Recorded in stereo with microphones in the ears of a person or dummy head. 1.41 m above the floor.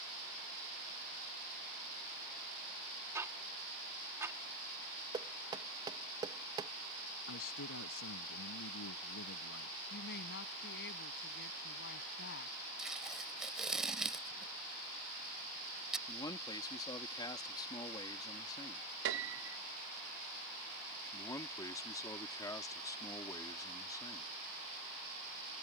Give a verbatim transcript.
I stood outside in the media's livid light. You may not be able to get your wife back. In one place, we saw the cast of small waves on the sand. In one place, we saw the cast of small waves on the sand.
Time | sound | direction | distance
3.1 | ticking | 15° right (ahead or behind) | ?
5.1 | knocking | 25° right (ahead or behind) | ?
7.3 | a man speaking | 80° left | ?
9.9 | a woman speaking | 60° left (ahead or behind) | ?
12.8 | tape being pulled | 5° right (ahead or behind) | ?
16.1 | a man speaking | 25° left (ahead or behind) | ?
19.1 | a piano | 70° right (ahead or behind) | ?
21.1 | a man speaking | 20° left (ahead or behind) | ?